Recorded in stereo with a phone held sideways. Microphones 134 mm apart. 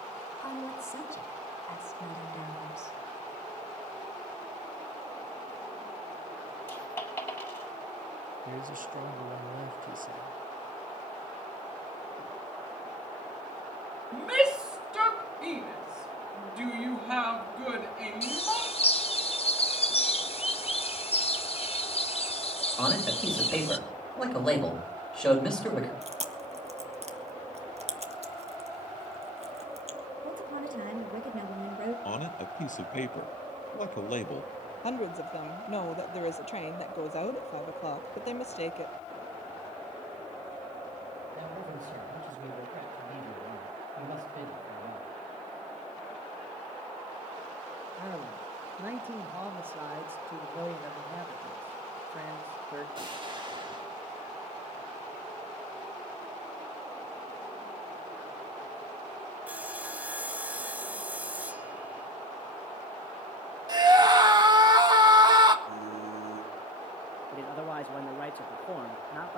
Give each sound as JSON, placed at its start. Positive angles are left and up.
{"t": 0.4, "sound": "a woman speaking", "side_deg": 20, "distance_m": 5.5}
{"t": 6.7, "sound": "a dropped coin", "side_deg": 15, "distance_m": 5.5}
{"t": 8.4, "sound": "a man speaking", "side_deg": -85, "distance_m": 0.9}
{"t": 14.1, "sound": "a shout", "side_deg": -5, "distance_m": 3.0}
{"t": 18.2, "sound": "a bird", "side_deg": 45, "distance_m": 1.1}
{"t": 22.8, "sound": "a man speaking", "side_deg": 5, "distance_m": 6.0}
{"t": 26.0, "sound": "chewing", "side_deg": -50, "distance_m": 1.6}
{"t": 30.2, "sound": "a woman speaking", "side_deg": -80, "distance_m": 2.5}
{"t": 32.0, "sound": "a man speaking", "side_deg": 70, "distance_m": 0.9}
{"t": 34.8, "sound": "a woman speaking", "side_deg": 50, "distance_m": 0.6}
{"t": 41.4, "sound": "a man speaking", "side_deg": -70, "distance_m": 7.0}
{"t": 48.0, "sound": "a man speaking", "side_deg": -15, "distance_m": 1.6}
{"t": 53.0, "sound": "an explosion", "side_deg": -35, "distance_m": 3.0}
{"t": 59.5, "sound": "sawing", "side_deg": -10, "distance_m": 1.5}
{"t": 63.7, "sound": "a scream", "side_deg": -30, "distance_m": 2.5}
{"t": 65.7, "sound": "typing on a keyboard", "side_deg": -50, "distance_m": 7.5}
{"t": 67.3, "sound": "a man speaking", "side_deg": 10, "distance_m": 0.6}